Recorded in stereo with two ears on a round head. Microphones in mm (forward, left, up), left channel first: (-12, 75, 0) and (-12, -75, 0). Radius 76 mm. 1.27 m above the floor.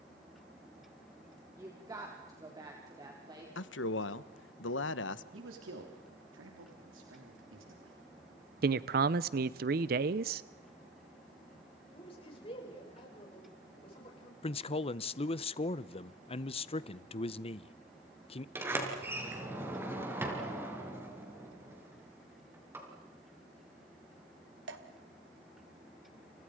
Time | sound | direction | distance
1.6 | a woman speaking | 20° right (ahead or behind) | 3.5 m
3.5 | a man speaking | 80° left | 1.2 m
5.3 | a man speaking | 80° right | 3.5 m
8.6 | a man speaking | 55° right (ahead or behind) | 0.9 m
11.9 | a man speaking | 30° left (ahead or behind) | 6.5 m
14.4 | a man speaking | 35° left (ahead or behind) | 0.6 m
18.6 | a sliding door | 15° right (ahead or behind) | 4.5 m
24.7 | dripping | 70° right (ahead or behind) | 2.5 m